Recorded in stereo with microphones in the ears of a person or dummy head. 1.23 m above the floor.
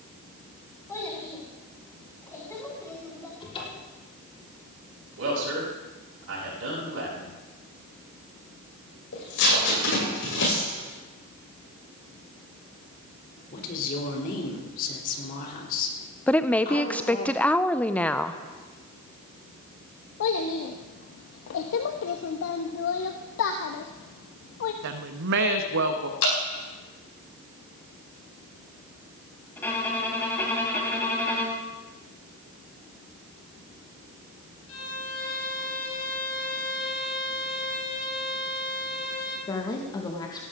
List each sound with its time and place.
0.9 s a child speaking: 20° left (ahead or behind), 6.5 m
3.4 s a cupboard door: 30° left (ahead or behind), 4 m
5.2 s a man speaking: 85° right, 6.5 m
9.1 s tape being pulled: 70° left (ahead or behind), 6.5 m
13.5 s a woman speaking: 50° left (ahead or behind), 3 m
16.3 s a woman speaking: 15° left (ahead or behind), 0.6 m
20.2 s a child speaking: 70° left (ahead or behind), 0.9 m
24.8 s a woman speaking: 60° right (ahead or behind), 1.1 m
26.2 s dripping: 75° left (ahead or behind), 4 m
29.6 s a violin: 10° left (ahead or behind), 2 m
34.7 s a violin: 40° left (ahead or behind), 5.5 m
39.5 s a woman speaking: 25° left (ahead or behind), 1.7 m